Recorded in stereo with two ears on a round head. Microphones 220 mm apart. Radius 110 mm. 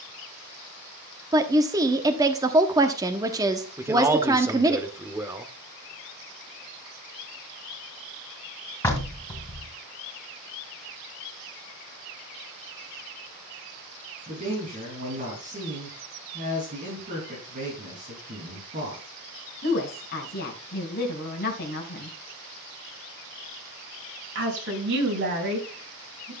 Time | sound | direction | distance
1.3 | a woman speaking | 15° right (ahead or behind) | 1.1 m
3.8 | a man speaking | 10° right (ahead or behind) | 1.3 m
8.8 | knocking | 10° left (ahead or behind) | 2.5 m
14.3 | a man speaking | 35° right (ahead or behind) | 4.5 m
19.6 | a woman speaking | 45° left (ahead or behind) | 4 m
24.4 | a woman speaking | 50° right (ahead or behind) | 4.5 m